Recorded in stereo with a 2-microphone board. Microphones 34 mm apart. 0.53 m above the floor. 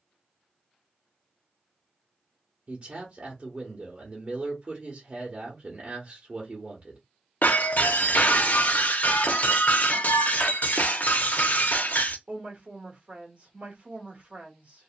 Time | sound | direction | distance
2.7 | a man speaking | 35° right (ahead or behind) | 0.9 m
7.4 | breaking glass | 60° left (ahead or behind) | 0.5 m
12.3 | a woman speaking | 45° right (ahead or behind) | 1.2 m